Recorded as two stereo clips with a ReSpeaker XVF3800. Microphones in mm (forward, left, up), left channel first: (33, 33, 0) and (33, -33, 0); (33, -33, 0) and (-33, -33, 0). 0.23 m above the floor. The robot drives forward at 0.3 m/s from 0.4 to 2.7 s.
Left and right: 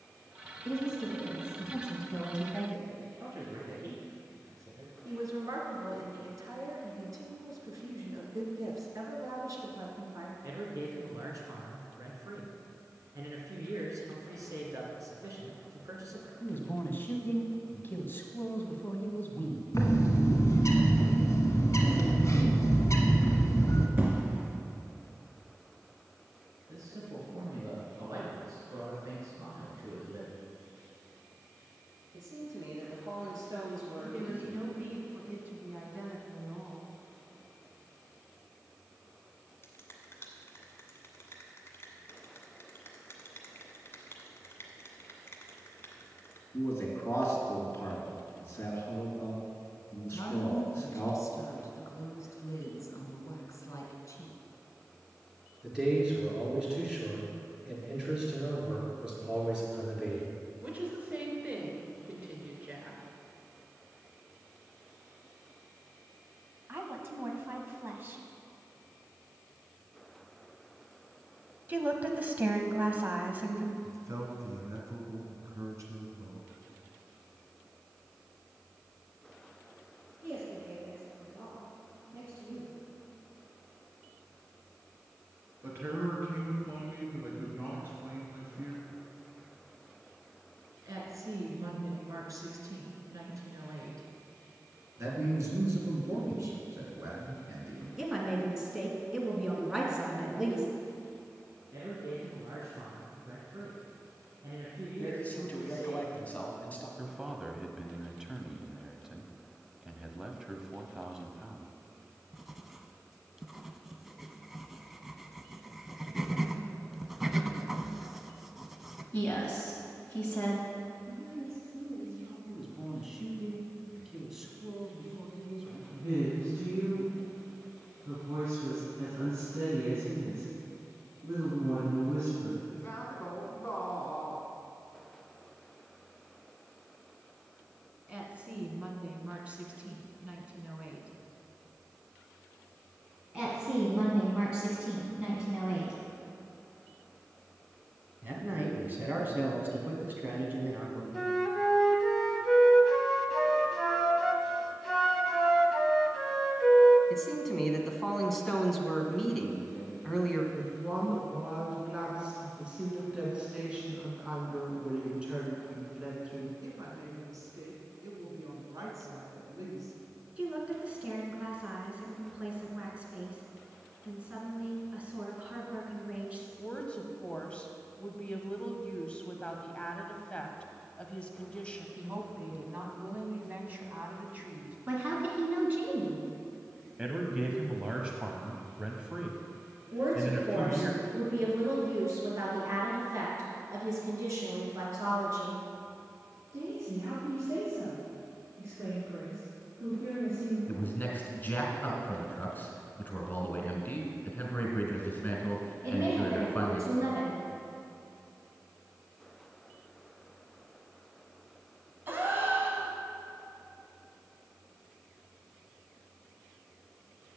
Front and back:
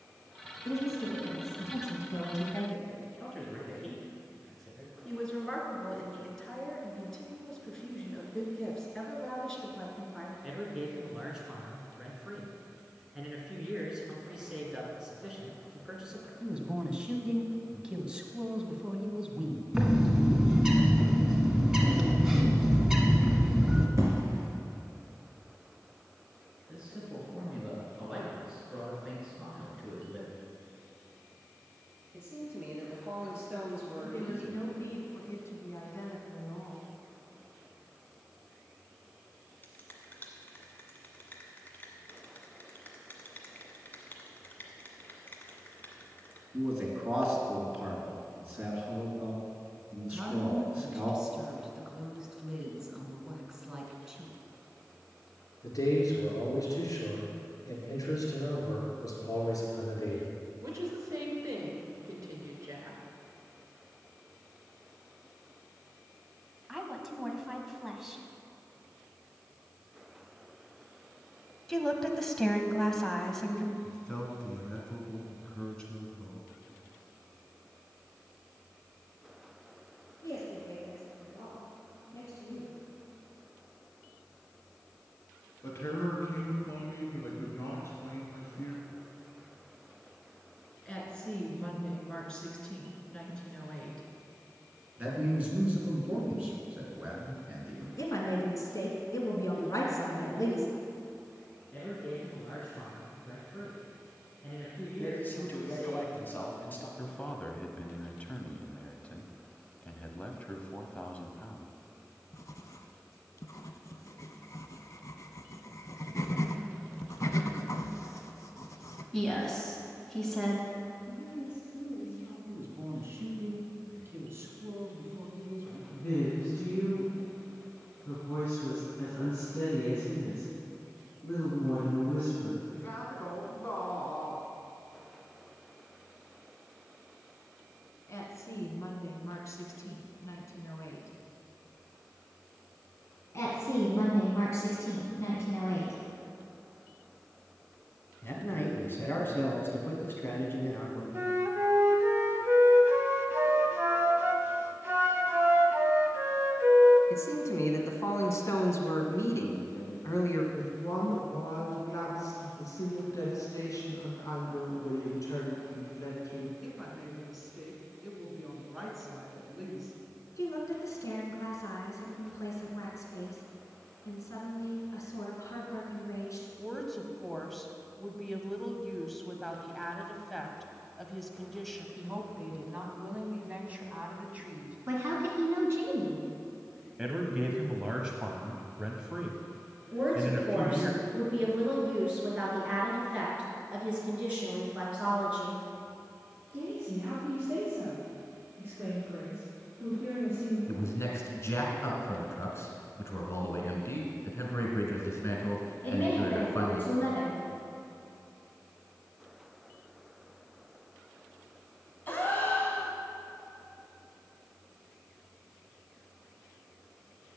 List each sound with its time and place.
0.7 s a woman speaking: 10° right, 3 m; by 2.9 s 15° right, 2.5 m
3.0 s a man speaking: 80° right, 3 m
5.0 s a woman speaking: 80° right, 2.5 m
10.4 s a man speaking: 100° right, 2.5 m
16.4 s a man speaking: 115° left, 1.4 m
19.7 s a bird: 105° left, 1.4 m
24.0 s an explosion: 145° right, 2.5 m
26.7 s a man speaking: 105° right, 4 m
32.1 s a man speaking: 115° right, 4 m
34.0 s a woman speaking: 30° right, 2 m
39.6 s a finger snap: 50° left, 1.5 m
46.5 s a man speaking: 135° left, 2 m
50.1 s a woman speaking: 100° left, 1.9 m
55.6 s a man speaking: 15° right, 3.5 m
60.6 s a woman speaking: 150° right, 2.5 m
66.7 s a woman speaking: 100° right, 1.4 m
71.7 s a woman speaking: 75° right, 1.1 m
73.8 s a man speaking: 75° right, 2 m
80.2 s a woman speaking: 50° right, 4 m
85.6 s a man speaking: 40° right, 3 m
90.8 s a woman speaking: 75° right, 2.5 m
95.0 s a man speaking: 115° right, 3 m
98.0 s a woman speaking: 10° right, 2.5 m
101.7 s a man speaking: 60° right, 2.5 m
105.0 s a man speaking: 40° left, 1.9 m
107.0 s a man speaking: 20° right, 1.0 m
112.3 s writing: 5° right, 0.7 m
119.1 s a woman speaking: 85° left, 1.6 m
121.1 s a woman speaking: 50° right, 3 m
122.5 s a man speaking: 170° right, 1.9 m
125.9 s a woman speaking: 55° right, 3 m
132.7 s a man speaking: 45° left, 1.5 m
138.1 s a woman speaking: 20° right, 1.8 m
143.3 s a woman speaking: 15° right, 1.8 m
148.2 s a man speaking: 40° right, 1.8 m
151.1 s a flute: straight behind, 1.0 m
157.1 s a man speaking: 5° left, 1.5 m
160.5 s a woman speaking: 15° right, 2.5 m
166.6 s a woman speaking: 95° right, 2.5 m
170.4 s a woman speaking: 20° right, 2.5 m
176.6 s a woman speaking: 85° left, 1.1 m
182.0 s a woman speaking: 125° right, 1.4 m
184.9 s a woman speaking: 140° right, 2.5 m
187.0 s a man speaking: 130° right, 1.0 m
189.9 s a woman speaking: 110° right, 4 m
196.5 s a woman speaking: 130° right, 4 m
200.7 s a man speaking: 35° left, 2.0 m
205.8 s a woman speaking: 55° right, 3.5 m
212.1 s a gasp: 50° right, 1.6 m